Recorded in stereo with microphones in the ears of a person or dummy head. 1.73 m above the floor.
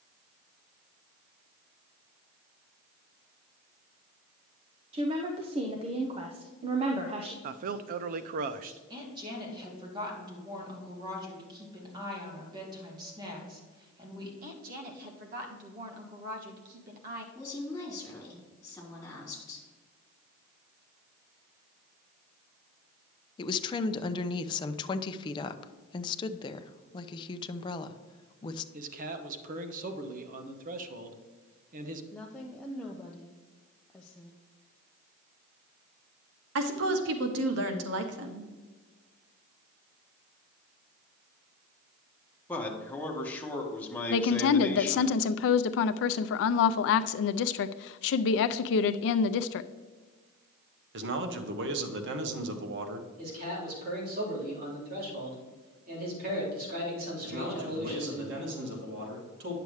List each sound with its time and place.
4.9 s a woman speaking: 30° right (ahead or behind), 0.9 m
7.4 s a man speaking: 45° right (ahead or behind), 0.5 m
8.9 s a woman speaking: 25° right (ahead or behind), 3 m
14.4 s a woman speaking: 55° right (ahead or behind), 1.3 m
17.4 s a woman speaking: 15° left (ahead or behind), 3.5 m
23.4 s a woman speaking: 25° left (ahead or behind), 0.6 m
28.7 s a man speaking: 45° right (ahead or behind), 1.1 m
32.1 s a woman speaking: 5° left (ahead or behind), 0.8 m
36.5 s a woman speaking: 65° right (ahead or behind), 1.0 m
42.5 s a man speaking: 10° left (ahead or behind), 1.6 m
44.1 s a woman speaking: 70° left (ahead or behind), 0.5 m
50.9 s a man speaking: 70° right (ahead or behind), 1.1 m
53.2 s a man speaking: 50° right (ahead or behind), 4 m
57.2 s a man speaking: 65° right (ahead or behind), 2.5 m